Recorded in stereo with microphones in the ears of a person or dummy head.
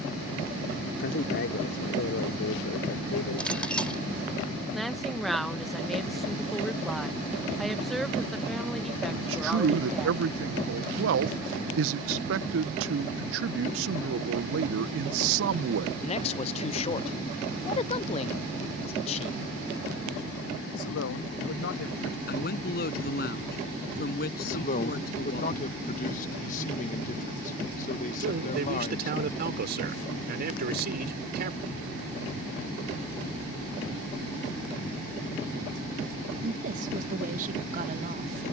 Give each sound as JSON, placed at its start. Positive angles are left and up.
{"t": 1.0, "sound": "a man speaking", "side_deg": 50}
{"t": 3.4, "sound": "a clink", "side_deg": 10}
{"t": 4.7, "sound": "a woman speaking", "side_deg": 0}
{"t": 9.1, "sound": "a man speaking", "side_deg": -70}
{"t": 16.0, "sound": "a man speaking", "side_deg": 40}
{"t": 20.7, "sound": "a man speaking", "side_deg": 75}
{"t": 22.3, "sound": "a man speaking", "side_deg": 55}
{"t": 24.4, "sound": "a man speaking", "side_deg": 50}
{"t": 28.2, "sound": "a man speaking", "side_deg": -50}
{"t": 36.4, "sound": "a woman speaking", "side_deg": -45}